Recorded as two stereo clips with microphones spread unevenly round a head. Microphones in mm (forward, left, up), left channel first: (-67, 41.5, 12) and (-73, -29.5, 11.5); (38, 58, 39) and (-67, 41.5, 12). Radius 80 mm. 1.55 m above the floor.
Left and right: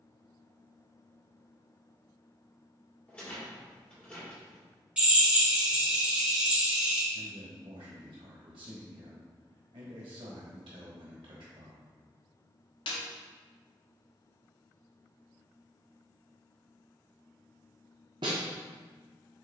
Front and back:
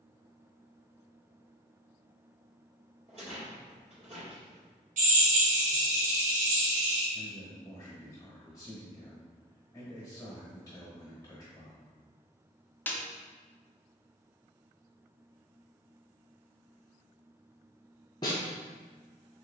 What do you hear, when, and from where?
3.1 s a rattle: 155° left, 1.9 m
5.0 s a drill: 170° right, 1.6 m
7.1 s a man speaking: 60° right, 1.1 m
12.9 s a snare drum: 80° left, 0.6 m
18.2 s a snare drum: 50° right, 0.6 m